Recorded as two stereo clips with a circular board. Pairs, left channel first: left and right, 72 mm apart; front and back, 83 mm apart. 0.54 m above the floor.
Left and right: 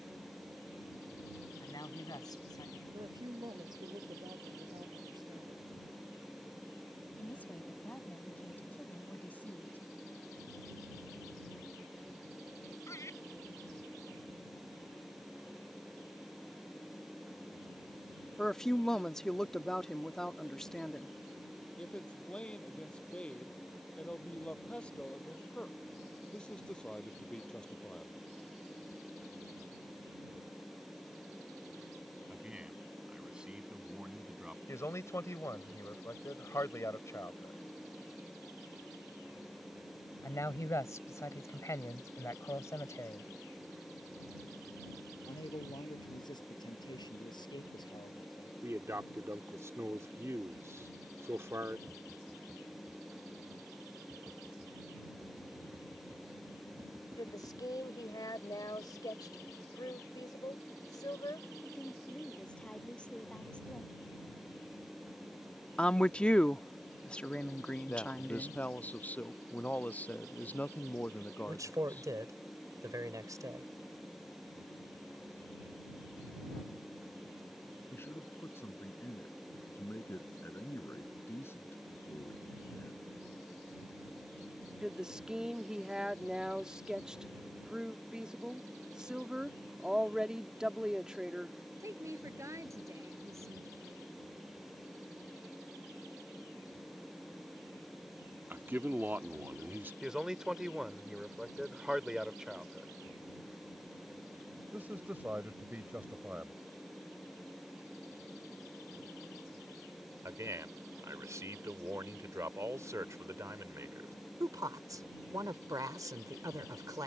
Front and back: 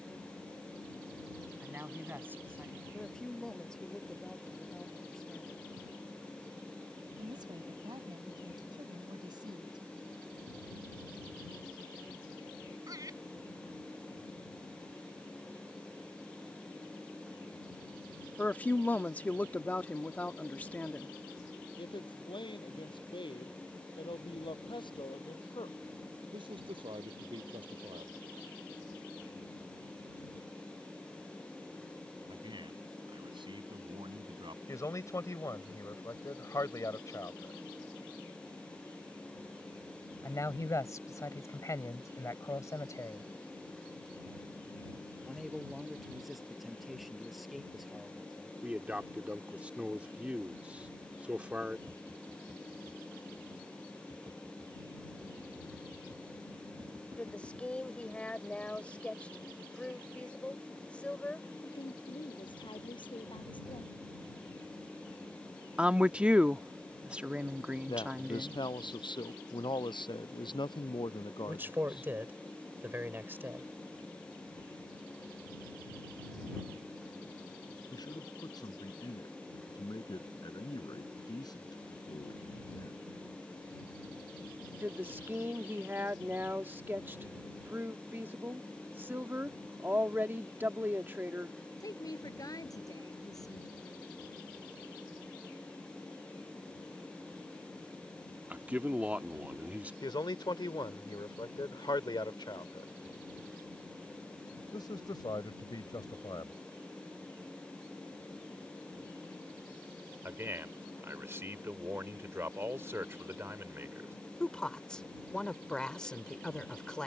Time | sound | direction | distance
1.6 | a man speaking | 115° left | ?
2.9 | a woman speaking | 85° right | ?
7.2 | a woman speaking | 155° left | ?
12.9 | laughter | 135° left | ?
18.4 | a woman speaking | 15° left | ?
21.8 | a woman speaking | 15° left | ?
26.3 | a man speaking | 170° left | ?
32.3 | a man speaking | 165° right | ?
34.7 | a man speaking | 45° left | ?
40.2 | a man speaking | 45° left | ?
45.3 | a man speaking | 90° left | ?
48.6 | a man speaking | 110° right | ?
51.9 | tapping | 140° right | ?
57.2 | a woman speaking | 75° left | ?
61.6 | a woman speaking | 15° left | ?
65.8 | a woman speaking | 135° left | ?
67.9 | a man speaking | 20° left | ?
71.5 | a man speaking | 120° right | ?
77.9 | a man speaking | 35° left | ?
84.8 | a woman speaking | 155° right | ?
91.8 | a woman speaking | 45° right | ?
98.5 | a man speaking | 120° right | ?
100.0 | a man speaking | 10° right | ?
104.7 | a man speaking | 25° right | ?
110.2 | a man speaking | 125° right | ?
114.4 | a woman speaking | 80° right | ?